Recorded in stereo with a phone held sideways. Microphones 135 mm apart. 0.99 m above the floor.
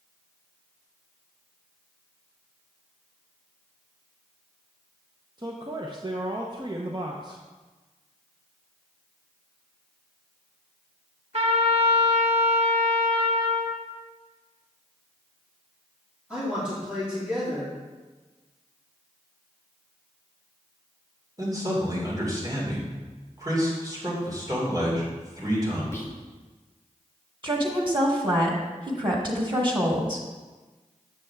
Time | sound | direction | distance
5.4 | a man speaking | 35° right (ahead or behind) | 0.7 m
11.3 | a trumpet | 50° right (ahead or behind) | 1.4 m
16.3 | a man speaking | 5° right (ahead or behind) | 2.5 m
21.4 | a man speaking | 30° right (ahead or behind) | 2.5 m
25.9 | whispering | 20° left (ahead or behind) | 1.5 m
27.4 | a woman speaking | 35° right (ahead or behind) | 1.1 m